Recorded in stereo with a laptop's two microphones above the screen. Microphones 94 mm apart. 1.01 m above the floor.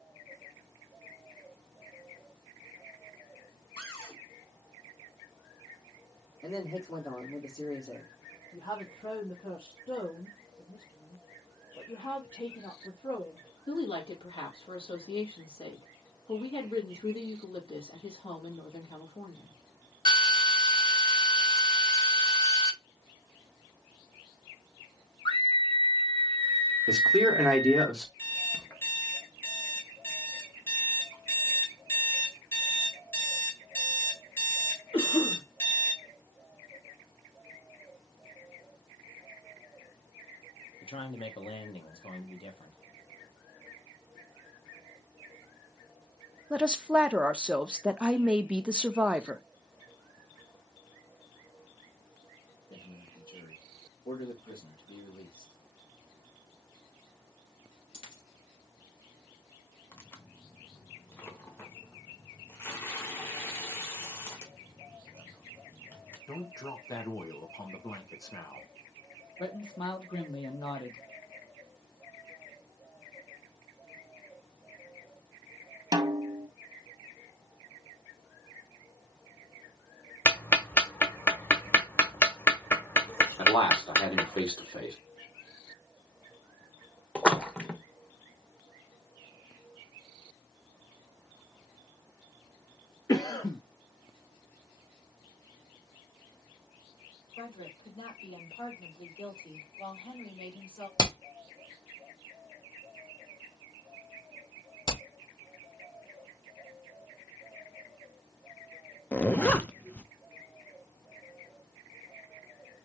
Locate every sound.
3.8 s a cupboard door: 70° left (ahead or behind), 3.5 m
6.4 s a man speaking: 40° left (ahead or behind), 1.6 m
8.5 s a woman speaking: 60° left (ahead or behind), 1.3 m
13.7 s a woman speaking: 75° left (ahead or behind), 3 m
20.1 s a drill: 75° left (ahead or behind), 3 m
25.2 s a scream: 55° left (ahead or behind), 1.1 m
26.9 s a man speaking: centre (ahead or behind), 1.6 m
28.2 s an alarm clock: 25° left (ahead or behind), 1.3 m
34.9 s a cough: 75° left (ahead or behind), 2.5 m
40.8 s a man speaking: 75° left (ahead or behind), 1.3 m
46.5 s a woman speaking: 10° right (ahead or behind), 0.8 m
52.7 s a man speaking: 70° left (ahead or behind), 2.5 m
57.9 s a dropped coin: 75° left (ahead or behind), 3 m
59.9 s tearing paper: 25° left (ahead or behind), 0.9 m
66.3 s a man speaking: 40° left (ahead or behind), 1.4 m
69.4 s a man speaking: 50° left (ahead or behind), 1.5 m
75.9 s a snare drum: 45° right (ahead or behind), 0.5 m
80.2 s ticking: 25° left (ahead or behind), 1.2 m
83.4 s a man speaking: 65° left (ahead or behind), 2.5 m
87.2 s a splash: 10° left (ahead or behind), 1.1 m
93.1 s a cough: 40° left (ahead or behind), 0.8 m
97.4 s a woman speaking: 75° left (ahead or behind), 3.5 m
101.0 s hammering: 50° left (ahead or behind), 1.3 m
104.9 s hammering: 70° left (ahead or behind), 3 m
109.1 s a zipper: 15° left (ahead or behind), 0.7 m